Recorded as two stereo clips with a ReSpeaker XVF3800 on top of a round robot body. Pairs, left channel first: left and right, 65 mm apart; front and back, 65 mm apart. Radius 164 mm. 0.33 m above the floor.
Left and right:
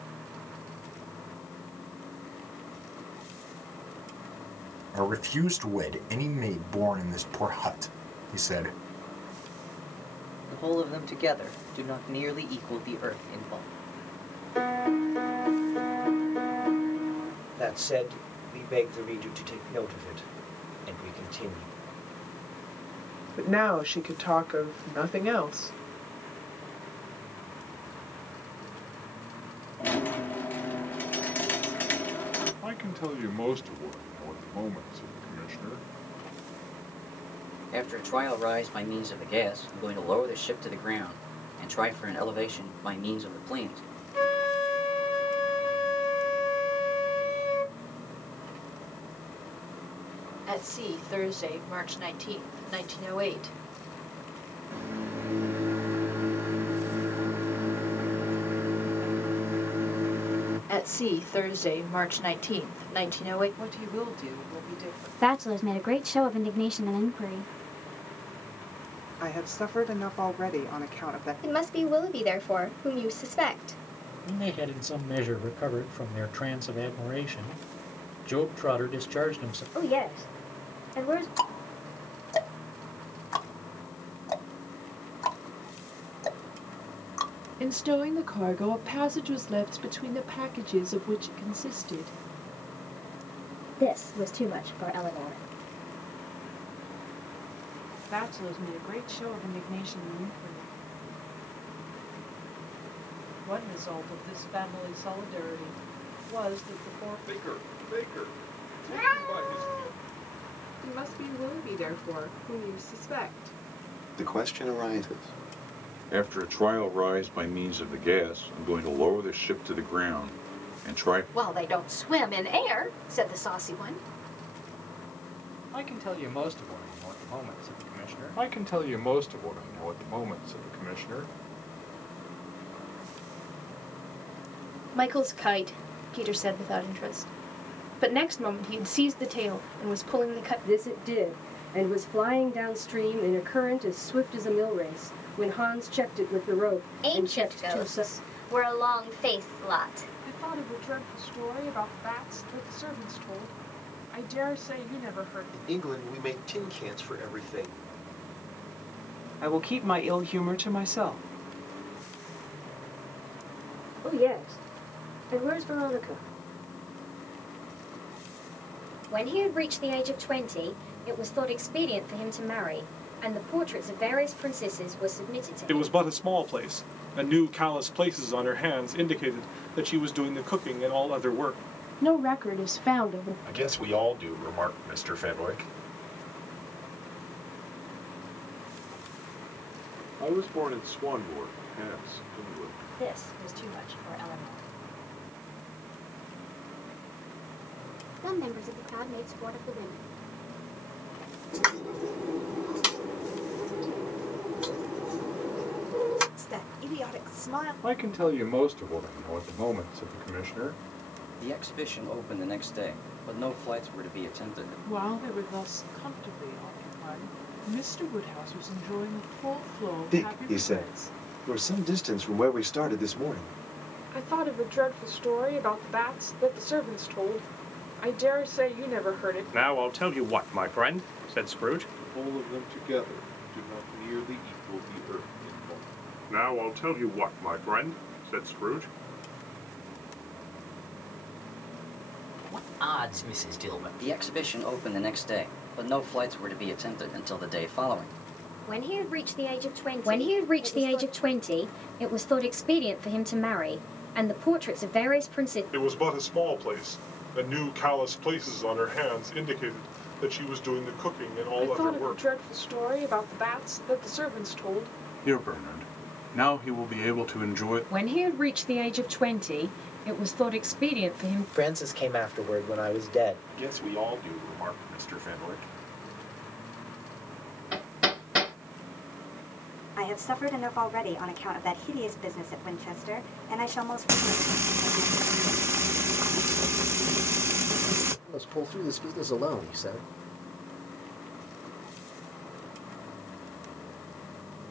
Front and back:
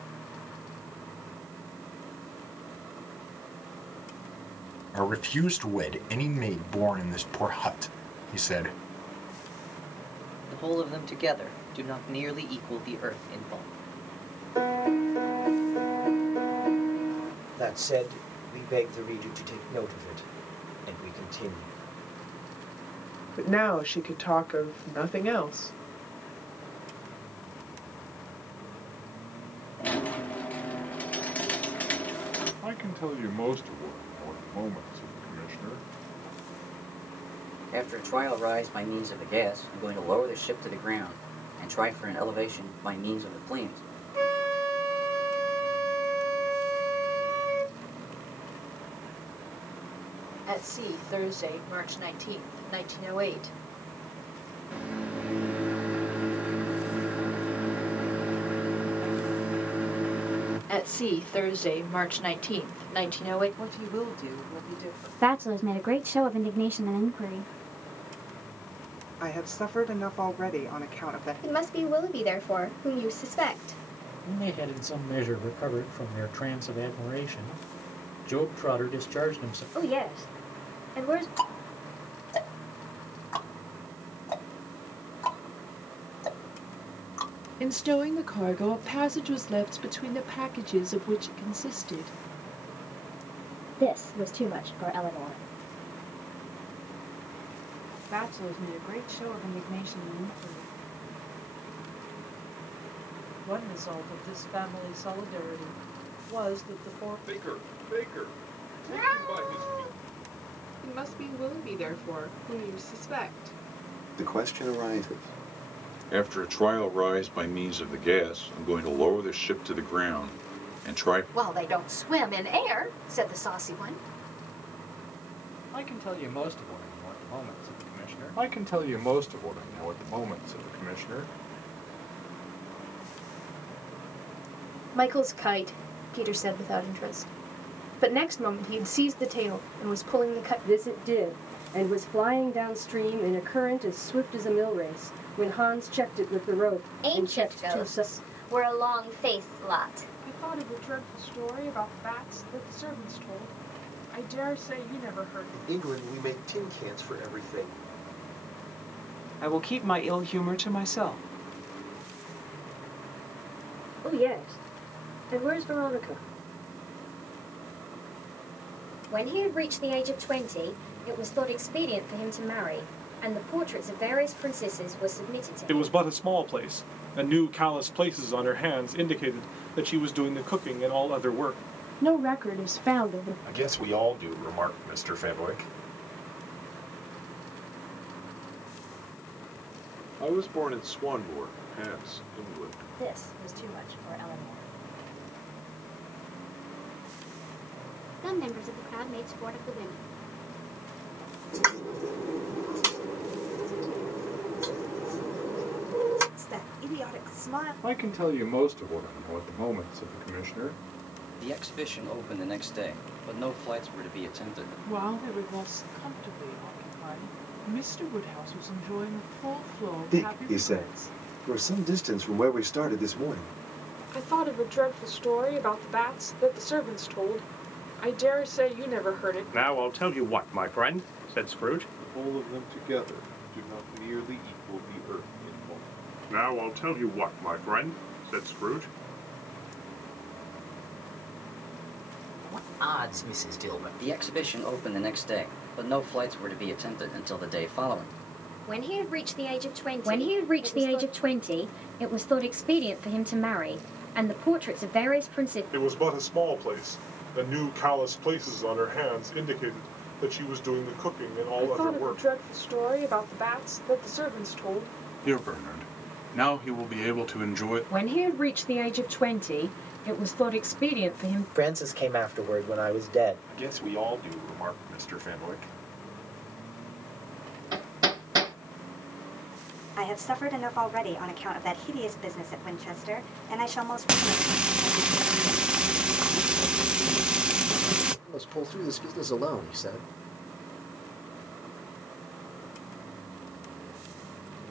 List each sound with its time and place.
4.9 s a man speaking: 70° right, 1.3 m
10.5 s a man speaking: 90° left, 1.0 m
14.6 s a piano: 170° left, 1.7 m
17.6 s a man speaking: 170° right, 1.8 m
23.4 s a woman speaking: 45° right, 1.1 m
29.8 s a squeak: 45° left, 0.6 m
32.6 s a man speaking: 170° right, 0.8 m
37.7 s a man speaking: 150° left, 1.5 m
44.1 s a flute: 165° right, 1.3 m
50.5 s a woman speaking: 170° right, 1.9 m
54.7 s a microwave: 120° right, 0.7 m
60.7 s a woman speaking: 55° left, 1.0 m
63.6 s a woman speaking: 155° right, 1.8 m
65.2 s a woman speaking: 165° right, 0.9 m
69.2 s a woman speaking: 60° left, 0.9 m
71.4 s a woman speaking: 25° left, 1.2 m
74.2 s a man speaking: 30° left, 1.0 m
79.8 s a woman speaking: 100° left, 1.4 m
81.4 s ticking: 55° left, 0.5 m
87.6 s a woman speaking: 120° right, 0.8 m
93.8 s a woman speaking: 135° left, 1.7 m
98.0 s a woman speaking: 155° left, 1.4 m
103.5 s a woman speaking: 150° right, 1.4 m
107.3 s a man speaking: 135° left, 1.3 m
108.9 s a cat meowing: 165° left, 1.4 m
110.8 s a woman speaking: 75° left, 1.5 m
114.2 s a man speaking: 165° left, 1.3 m
116.1 s a man speaking: 105° right, 1.1 m
121.3 s a woman speaking: 145° left, 1.8 m
125.7 s a man speaking: 30° left, 1.2 m
128.4 s a man speaking: 155° left, 1.2 m
134.9 s a woman speaking: 165° right, 1.3 m
140.7 s a woman speaking: 165° right, 1.1 m
147.0 s a woman speaking: 160° left, 2 m
150.2 s a woman speaking: 30° left, 1.5 m
155.5 s a man speaking: 175° left, 2.0 m
159.4 s a woman speaking: 65° right, 1.3 m
164.0 s a woman speaking: 135° right, 1.3 m
169.1 s a man speaking: 170° right, 1.8 m
175.7 s a man speaking: 150° right, 0.8 m
182.0 s a woman speaking: 160° left, 1.1 m
183.4 s a man speaking: 165° right, 1.9 m
190.2 s a man speaking: 110° right, 1.0 m
193.0 s a woman speaking: 160° left, 2 m
198.2 s a woman speaking: 105° right, 1.1 m
201.5 s a pop: 160° right, 1.5 m
206.4 s a woman speaking: 165° left, 1.7 m
207.8 s a man speaking: 155° right, 1.9 m
211.4 s a man speaking: 105° left, 1.1 m
214.8 s a woman speaking: 130° left, 1.4 m
220.1 s a man speaking: 170° left, 1.4 m
224.1 s a woman speaking: 90° right, 1.4 m
229.5 s a man speaking: 10° right, 0.9 m
232.0 s a man speaking: 165° right, 1.1 m
236.3 s a man speaking: 140° right, 1.6 m
242.5 s a man speaking: 165° right, 2 m
244.0 s a man speaking: 140° left, 1.5 m
248.7 s a man speaking: 70° left, 1.0 m
250.1 s a man speaking: 155° left, 1.1 m
255.7 s a man speaking: 165° left, 1.7 m
261.6 s a woman speaking: 170° right, 1.5 m
265.2 s a man speaking: 85° left, 1.2 m
267.9 s a man speaking: 25° right, 1.1 m
271.6 s a man speaking: 175° left, 1.9 m
273.5 s a man speaking: 135° right, 1.3 m
277.7 s hammering: 170° right, 1.6 m
280.0 s a woman speaking: 75° left, 1.3 m
284.1 s frying: 110° right, 0.6 m
288.2 s a man speaking: 60° left, 1.1 m